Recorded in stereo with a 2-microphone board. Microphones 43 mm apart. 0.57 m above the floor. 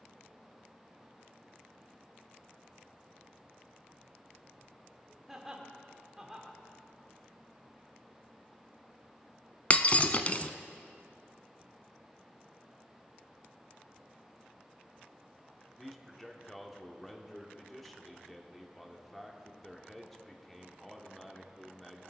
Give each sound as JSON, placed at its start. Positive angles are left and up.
{"t": 5.3, "sound": "laughter", "side_deg": -5, "distance_m": 1.7}
{"t": 9.7, "sound": "breaking glass", "side_deg": 35, "distance_m": 0.5}
{"t": 15.8, "sound": "a man speaking", "side_deg": 0, "distance_m": 1.2}